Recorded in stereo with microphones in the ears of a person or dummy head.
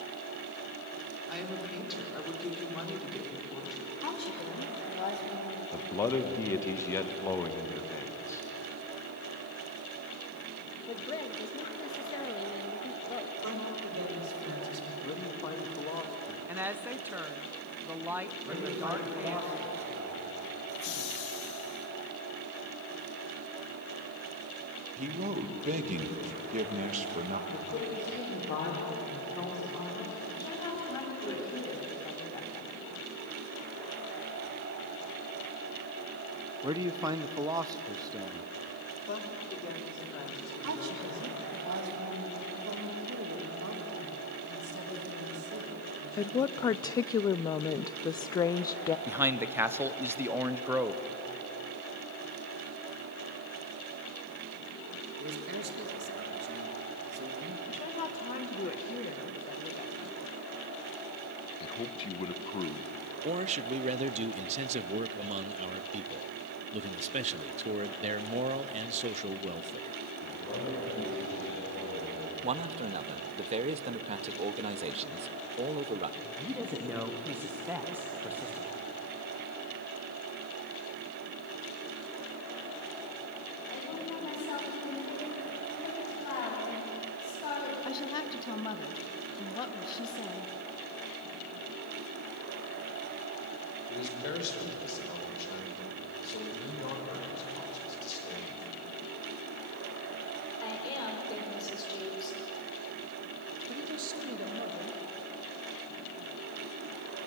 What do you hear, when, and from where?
1.3 s a woman speaking: 5° right (ahead or behind), 4 m
4.0 s a woman speaking: 60° left (ahead or behind), 3 m
5.7 s a man speaking: 20° left (ahead or behind), 1.4 m
10.9 s a woman speaking: 20° left (ahead or behind), 1.7 m
13.4 s a man speaking: 80° right, 5.5 m
15.0 s a man speaking: 35° left (ahead or behind), 1.8 m
16.5 s a woman speaking: 5° right (ahead or behind), 0.6 m
18.4 s a man speaking: 15° right (ahead or behind), 7 m
20.7 s laughter: 65° left (ahead or behind), 1.4 m
25.0 s a man speaking: 45° right (ahead or behind), 1.7 m
27.5 s a woman speaking: 60° left (ahead or behind), 4.5 m
30.3 s a woman speaking: 35° left (ahead or behind), 4.5 m
36.6 s a man speaking: 25° right (ahead or behind), 0.7 m
39.1 s a man speaking: 70° left (ahead or behind), 4 m
40.6 s a woman speaking: 80° right, 3 m
46.2 s a woman speaking: 25° left (ahead or behind), 0.5 m
49.1 s a man speaking: 15° right (ahead or behind), 0.7 m
55.2 s a man speaking: 60° right (ahead or behind), 1.9 m
57.7 s a woman speaking: 45° left (ahead or behind), 2.0 m
61.6 s a man speaking: 30° left (ahead or behind), 1.0 m
63.2 s a man speaking: 40° right (ahead or behind), 0.6 m
70.2 s a man speaking: 85° left, 10 m
72.4 s a man speaking: 40° right (ahead or behind), 0.6 m
76.2 s a woman speaking: 5° right (ahead or behind), 1.4 m
83.7 s a woman speaking: 65° left (ahead or behind), 9 m
87.8 s a woman speaking: 25° left (ahead or behind), 1.3 m
93.9 s a man speaking: 60° left (ahead or behind), 5 m
100.6 s a woman speaking: 20° left (ahead or behind), 6 m
103.7 s a man speaking: 50° right (ahead or behind), 2.5 m